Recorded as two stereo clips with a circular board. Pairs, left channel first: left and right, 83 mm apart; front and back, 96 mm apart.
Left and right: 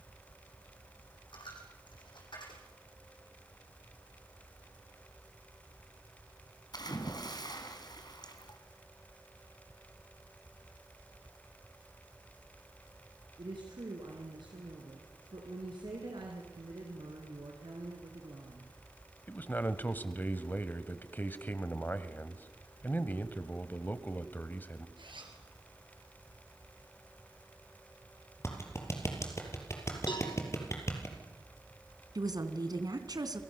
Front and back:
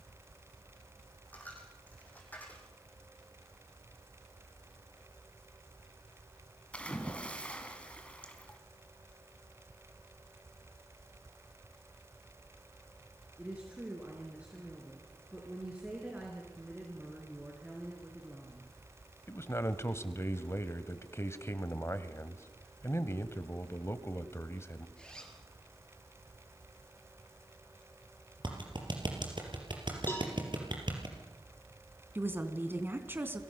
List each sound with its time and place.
1.3 s a dropped coin: 75° left, 6 m
6.7 s a splash: 75° left, 3 m
13.4 s a woman speaking: 105° right, 4 m
19.3 s a man speaking: 40° left, 1.4 m
25.0 s a zipper: 80° right, 4.5 m
28.4 s a clap: 145° left, 4.5 m
30.1 s a cowbell: 65° left, 4 m
32.1 s a woman speaking: 115° right, 2.5 m